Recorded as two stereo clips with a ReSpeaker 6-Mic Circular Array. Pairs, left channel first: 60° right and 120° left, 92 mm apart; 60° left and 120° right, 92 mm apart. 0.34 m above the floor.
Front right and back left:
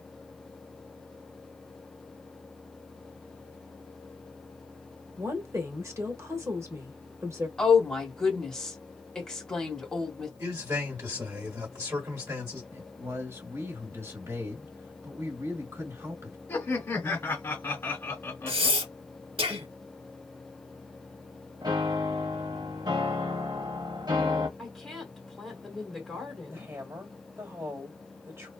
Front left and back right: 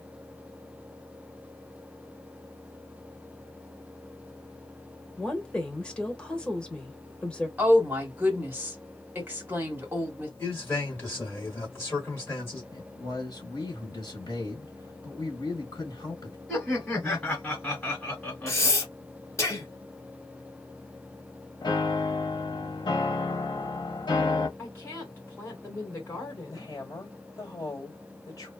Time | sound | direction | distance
5.2 | a woman speaking | 130° left | 1.0 m
7.6 | a woman speaking | 130° right | 1.2 m
10.4 | a man speaking | 105° left | 1.7 m
12.7 | a man speaking | 70° left | 1.9 m
16.5 | laughter | 15° right | 1.5 m
18.5 | breathing | 115° left | 1.1 m
21.6 | a piano | 90° left | 0.7 m
24.6 | a woman speaking | 25° left | 1.5 m
26.5 | a woman speaking | 75° left | 1.8 m